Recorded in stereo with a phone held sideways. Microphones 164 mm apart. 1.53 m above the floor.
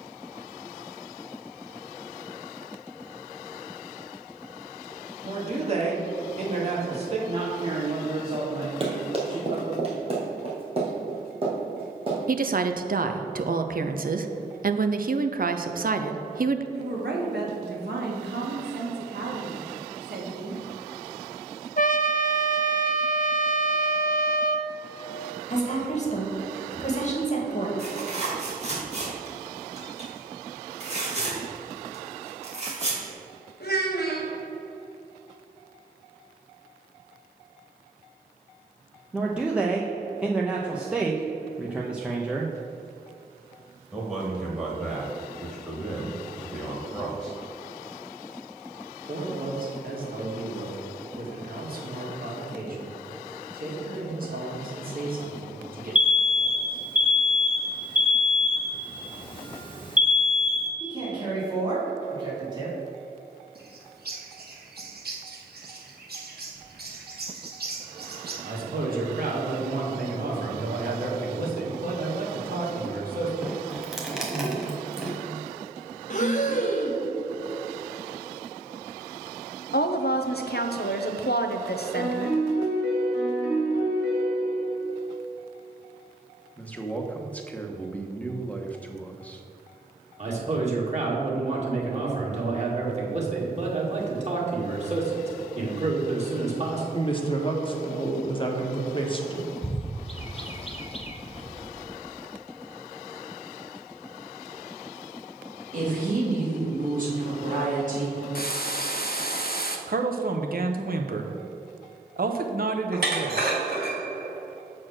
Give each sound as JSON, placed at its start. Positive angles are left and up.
{"t": 5.2, "sound": "a man speaking", "side_deg": -40, "distance_m": 2.0}
{"t": 7.3, "sound": "a man speaking", "side_deg": -35, "distance_m": 1.1}
{"t": 8.8, "sound": "running footsteps", "side_deg": -35, "distance_m": 1.9}
{"t": 12.3, "sound": "a woman speaking", "side_deg": -60, "distance_m": 0.6}
{"t": 16.7, "sound": "a woman speaking", "side_deg": -90, "distance_m": 1.9}
{"t": 21.8, "sound": "a trumpet", "side_deg": 55, "distance_m": 0.5}
{"t": 25.5, "sound": "a woman speaking", "side_deg": 45, "distance_m": 1.8}
{"t": 27.8, "sound": "tearing paper", "side_deg": -40, "distance_m": 2.0}
{"t": 33.6, "sound": "a child speaking", "side_deg": 75, "distance_m": 1.5}
{"t": 39.1, "sound": "a man speaking", "side_deg": -5, "distance_m": 0.7}
{"t": 43.9, "sound": "a man speaking", "side_deg": -5, "distance_m": 1.4}
{"t": 49.1, "sound": "a man speaking", "side_deg": -60, "distance_m": 1.9}
{"t": 56.0, "sound": "an alarm", "side_deg": 30, "distance_m": 1.4}
{"t": 60.8, "sound": "a man speaking", "side_deg": -25, "distance_m": 2.5}
{"t": 63.5, "sound": "a bird", "side_deg": -75, "distance_m": 1.5}
{"t": 68.4, "sound": "a man speaking", "side_deg": -65, "distance_m": 1.6}
{"t": 73.4, "sound": "dripping", "side_deg": -5, "distance_m": 1.5}
{"t": 76.1, "sound": "breathing", "side_deg": 50, "distance_m": 0.8}
{"t": 79.7, "sound": "a woman speaking", "side_deg": 75, "distance_m": 0.7}
{"t": 81.9, "sound": "a piano", "side_deg": -70, "distance_m": 2.5}
{"t": 86.6, "sound": "a man speaking", "side_deg": 10, "distance_m": 0.9}
{"t": 90.2, "sound": "a man speaking", "side_deg": -40, "distance_m": 2.0}
{"t": 96.9, "sound": "a woman speaking", "side_deg": 30, "distance_m": 1.0}
{"t": 99.6, "sound": "a bird", "side_deg": 35, "distance_m": 0.6}
{"t": 105.7, "sound": "a woman speaking", "side_deg": -55, "distance_m": 2.5}
{"t": 108.3, "sound": "frying", "side_deg": 65, "distance_m": 0.8}
{"t": 109.9, "sound": "a man speaking", "side_deg": -60, "distance_m": 0.8}
{"t": 112.9, "sound": "dishes clattering", "side_deg": -70, "distance_m": 2.5}